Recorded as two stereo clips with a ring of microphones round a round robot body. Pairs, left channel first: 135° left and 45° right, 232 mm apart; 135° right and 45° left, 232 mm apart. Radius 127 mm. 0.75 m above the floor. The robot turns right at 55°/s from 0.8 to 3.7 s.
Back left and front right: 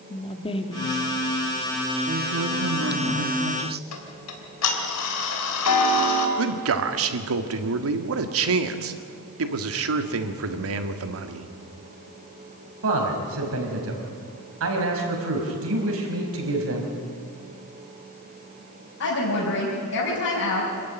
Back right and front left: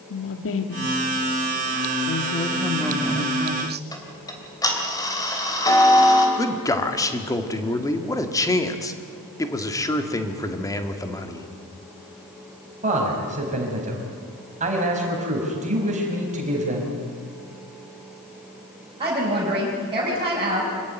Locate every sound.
0.1 s a woman speaking: 160° right, 1.7 m; by 3.8 s straight ahead, 1.7 m
3.9 s ticking: 150° left, 3 m
6.4 s a man speaking: 60° right, 1.7 m
12.8 s a man speaking: 15° right, 4.5 m
19.0 s a woman speaking: 115° left, 5 m